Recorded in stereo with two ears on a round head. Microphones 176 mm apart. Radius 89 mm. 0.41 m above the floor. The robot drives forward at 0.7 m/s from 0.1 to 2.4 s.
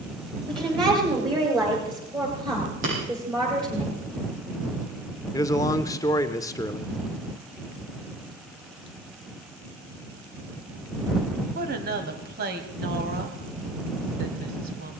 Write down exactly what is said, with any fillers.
We can imagine the weary life this poor punk, this martyr to me. It is a long story, Miss Sterling. Put another plate, Nora, said Missus Wilson.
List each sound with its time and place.
0.5 s a woman speaking: 25° right (ahead or behind), 8 m
2.8 s breaking glass: 45° right (ahead or behind), 8.5 m
5.3 s a man speaking: 20° left (ahead or behind), 0.7 m
11.6 s a woman speaking: 55° right (ahead or behind), 2.5 m